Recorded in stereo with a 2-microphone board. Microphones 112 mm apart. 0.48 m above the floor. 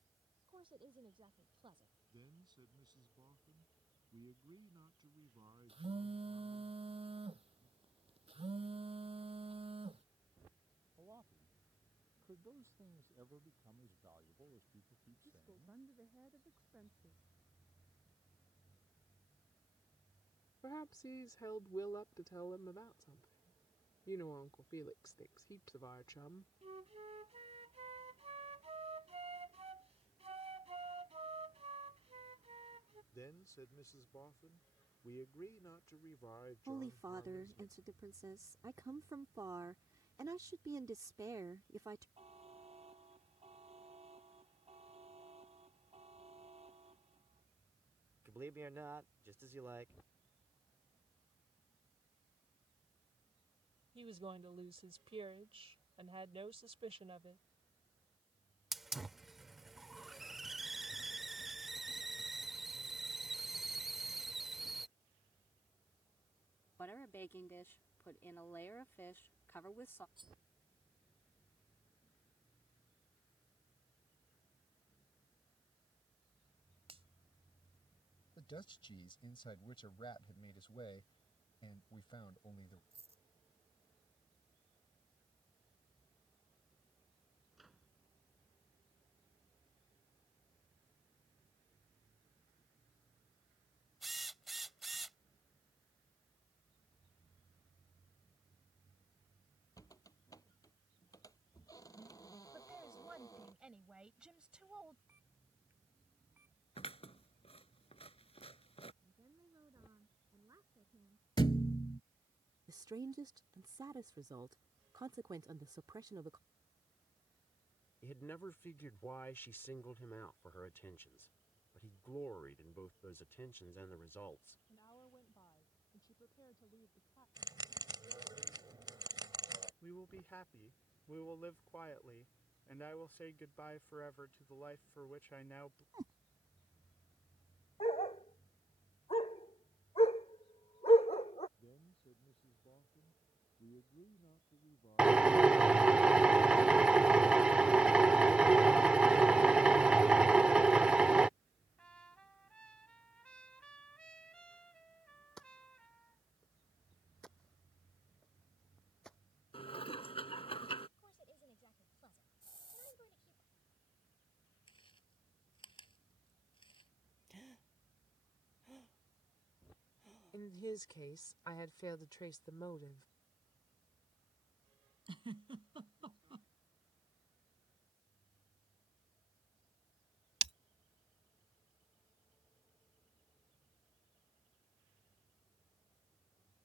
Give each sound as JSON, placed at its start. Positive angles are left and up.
{"t": 0.5, "sound": "a woman speaking", "side_deg": -50}
{"t": 2.1, "sound": "a man speaking", "side_deg": -45}
{"t": 5.7, "sound": "a phone buzzing", "side_deg": -65}
{"t": 11.0, "sound": "a man speaking", "side_deg": -25}
{"t": 15.2, "sound": "a woman speaking", "side_deg": -10}
{"t": 20.6, "sound": "a woman speaking", "side_deg": 35}
{"t": 26.6, "sound": "a flute", "side_deg": -80}
{"t": 33.1, "sound": "a man speaking", "side_deg": 30}
{"t": 36.7, "sound": "a woman speaking", "side_deg": -35}
{"t": 42.2, "sound": "a buzzer", "side_deg": -80}
{"t": 48.2, "sound": "a man speaking", "side_deg": -25}
{"t": 54.0, "sound": "a woman speaking", "side_deg": -65}
{"t": 58.7, "sound": "a hiss", "side_deg": 0}
{"t": 66.8, "sound": "a woman speaking", "side_deg": 20}
{"t": 70.2, "sound": "cutlery clinking", "side_deg": -50}
{"t": 76.9, "sound": "a finger snap", "side_deg": -65}
{"t": 78.4, "sound": "a man speaking", "side_deg": 50}
{"t": 82.9, "sound": "a dropped coin", "side_deg": -70}
{"t": 87.5, "sound": "a microwave", "side_deg": 0}
{"t": 94.0, "sound": "a drill", "side_deg": 0}
{"t": 99.8, "sound": "a squeak", "side_deg": 35}
{"t": 102.5, "sound": "a woman speaking", "side_deg": -10}
{"t": 105.1, "sound": "a camera shutter", "side_deg": -20}
{"t": 106.8, "sound": "scissors", "side_deg": 65}
{"t": 109.0, "sound": "a woman speaking", "side_deg": -35}
{"t": 111.4, "sound": "a thud", "side_deg": 45}
{"t": 112.7, "sound": "a woman speaking", "side_deg": -40}
{"t": 118.0, "sound": "a man speaking", "side_deg": 20}
{"t": 124.7, "sound": "a woman speaking", "side_deg": 35}
{"t": 127.4, "sound": "a bell", "side_deg": -40}
{"t": 129.8, "sound": "a man speaking", "side_deg": 15}
{"t": 135.9, "sound": "a cat meowing", "side_deg": -35}
{"t": 137.8, "sound": "a dog barking", "side_deg": 75}
{"t": 141.6, "sound": "a man speaking", "side_deg": 65}
{"t": 145.0, "sound": "a drill", "side_deg": -10}
{"t": 151.8, "sound": "a trumpet", "side_deg": 10}
{"t": 155.4, "sound": "hammering", "side_deg": 5}
{"t": 159.5, "sound": "dishes clattering", "side_deg": 60}
{"t": 161.0, "sound": "a woman speaking", "side_deg": 55}
{"t": 162.4, "sound": "a hiss", "side_deg": 45}
{"t": 164.7, "sound": "chewing", "side_deg": 55}
{"t": 167.3, "sound": "a gasp", "side_deg": 0}
{"t": 170.3, "sound": "a woman speaking", "side_deg": 40}
{"t": 175.1, "sound": "a giggle", "side_deg": -55}
{"t": 180.4, "sound": "breaking glass", "side_deg": -80}